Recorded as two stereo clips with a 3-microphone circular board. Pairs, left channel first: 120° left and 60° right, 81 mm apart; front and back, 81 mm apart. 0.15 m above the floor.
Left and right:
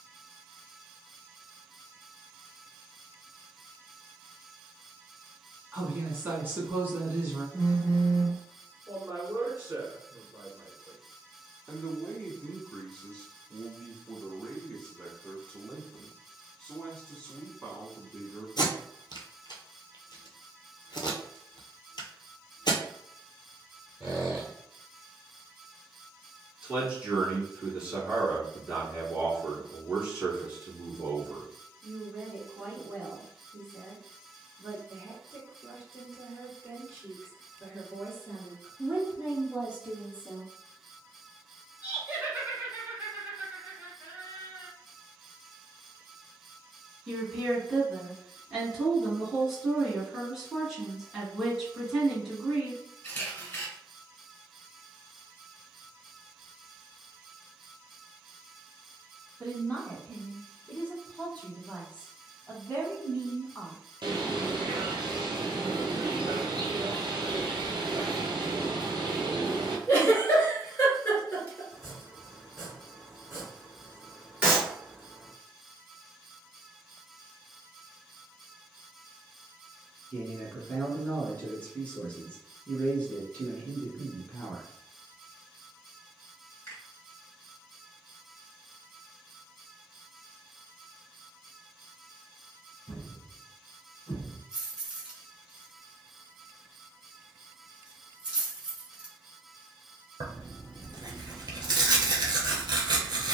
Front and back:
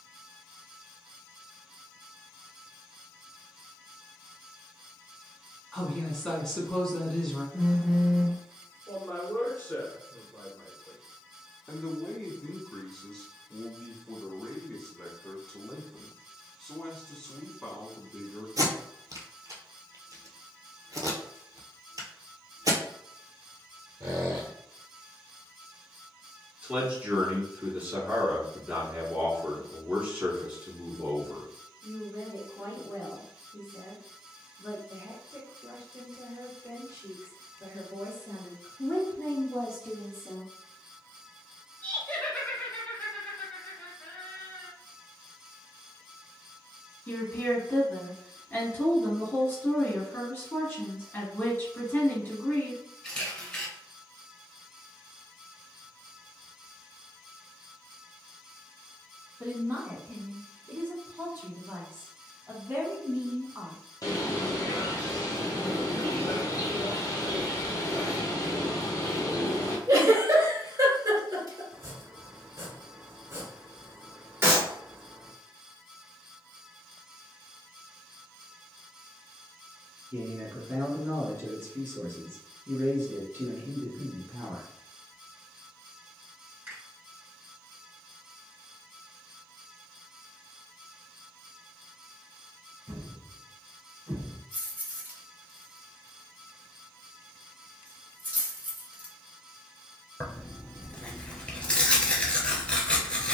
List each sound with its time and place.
5.7 s a woman speaking: 70° right, 1.1 m
7.5 s a phone buzzing: 90° left, 0.7 m
8.9 s a man speaking: 35° right, 1.4 m
11.7 s a man speaking: 65° left, 1.1 m
18.6 s tape being pulled: 140° left, 0.7 m
24.0 s a squeak: 145° right, 1.5 m
26.6 s a man speaking: 125° right, 1.8 m
31.8 s a woman speaking: 140° right, 1.8 m
34.9 s a woman speaking: 155° right, 1.7 m
38.8 s a woman speaking: straight ahead, 1.5 m
41.8 s laughter: 40° right, 1.2 m
47.1 s a woman speaking: 20° left, 1.6 m
53.0 s a camera shutter: 70° left, 1.3 m
59.4 s a woman speaking: 165° left, 1.1 m
64.0 s a bird: 45° right, 1.1 m
69.9 s a giggle: 175° left, 1.7 m
71.7 s chopping: 155° right, 2.0 m
74.4 s a clap: 135° right, 2.0 m
80.1 s a man speaking: 175° left, 1.2 m
86.7 s a finger snap: 150° left, 1.6 m
92.9 s a thud: 135° left, 1.0 m
94.5 s keys jangling: 130° right, 1.0 m
100.2 s tearing paper: 75° right, 1.0 m